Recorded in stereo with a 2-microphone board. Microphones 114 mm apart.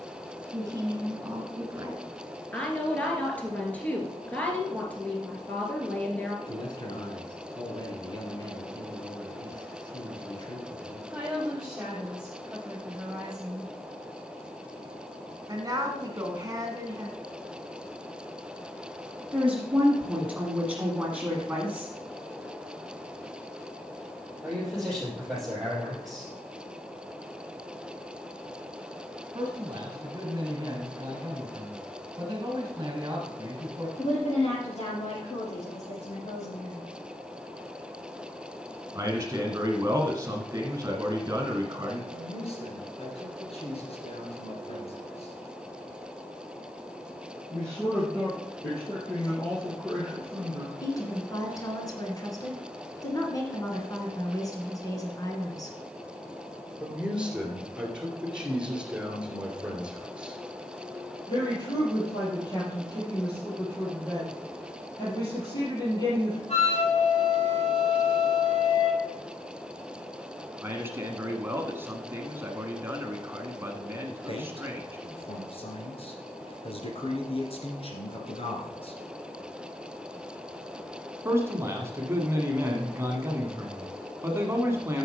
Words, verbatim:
continuing on he cried. I knowed I'd ought to run too, but I didn't want to leave my father laying there. Celeste, her eyes full in the young man leaning over a piece that seemed to be trembling. Violent shadows covered the horizon. And now we go hand in hand. There is one point on which I want your advice. Are you a physician, Professor Aronnax? Person labs have written in events like everything, but they've always planned the opposite before. It would have been enacted down by cruelty to the system opposing them. I understand very well that some things I've already done are required. Instead, I took the cheeses down to my friend's place. We sort of ducked, expecting an awful crash of thunder. Each of them five talents were entrusted. Did not make them under five by wasting his days in idleness. From Houston, I took the cheeses down to my friend's house. Very true, replied the captain, taking the slipper toward the bed. Have we succeeded in getting the... I understand very well that some things I've already done are regarded by the man as being strange. The form of science has decreed the extinction of the gods. First and last, a good many men have gone gunning for him, but they've always planned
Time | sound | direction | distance
0.5 | a woman speaking | 30° right (ahead or behind) | 2.0 m
2.5 | a woman speaking | 15° left (ahead or behind) | 2.5 m
6.5 | a man speaking | 40° left (ahead or behind) | 2 m
11.1 | a woman speaking | 5° right (ahead or behind) | 4 m
15.5 | a woman speaking | 30° right (ahead or behind) | 1.8 m
19.3 | a woman speaking | 10° right (ahead or behind) | 1.6 m
24.4 | a man speaking | centre (ahead or behind) | 3.5 m
29.4 | a man speaking | 30° right (ahead or behind) | 1.9 m
34.0 | a woman speaking | 70° left (ahead or behind) | 5 m
39.0 | a man speaking | 25° right (ahead or behind) | 2 m
42.1 | a man speaking | 60° left (ahead or behind) | 3.5 m
47.5 | a man speaking | 25° left (ahead or behind) | 3 m
50.8 | a woman speaking | 30° left (ahead or behind) | 2 m
56.8 | a man speaking | 10° right (ahead or behind) | 2.5 m
61.3 | a woman speaking | 35° left (ahead or behind) | 4.5 m
66.5 | a flute | 65° left (ahead or behind) | 5.5 m
70.6 | a man speaking | 20° right (ahead or behind) | 1.3 m
74.3 | a man speaking | 60° left (ahead or behind) | 2 m
81.2 | a man speaking | 25° right (ahead or behind) | 1.5 m